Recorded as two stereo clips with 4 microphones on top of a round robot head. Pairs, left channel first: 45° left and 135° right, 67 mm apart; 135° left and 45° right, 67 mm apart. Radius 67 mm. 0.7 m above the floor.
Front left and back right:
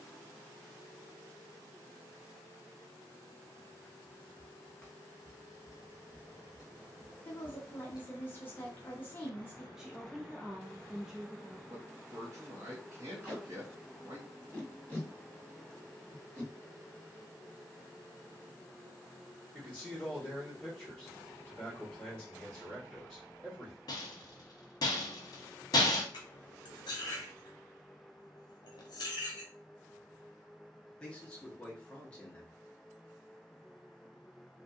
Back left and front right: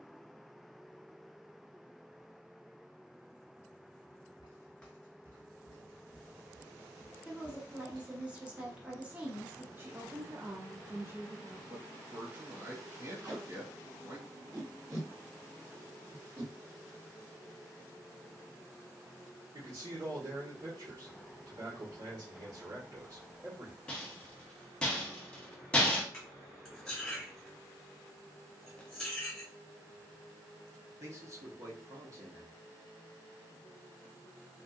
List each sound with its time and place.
4.4 s footsteps: 110° left, 0.7 m; by 8.1 s 55° right, 2.0 m
7.2 s a woman speaking: 10° left, 1.1 m
9.8 s a woman speaking: 55° right, 0.6 m
11.7 s a man speaking: 95° right, 2 m
13.2 s tape being pulled: 70° right, 2 m
19.5 s a man speaking: 35° right, 1.6 m
23.9 s a rattle: 55° left, 1.1 m
26.1 s cutlery clinking: 50° left, 1.1 m
31.0 s a man speaking: 25° right, 1.3 m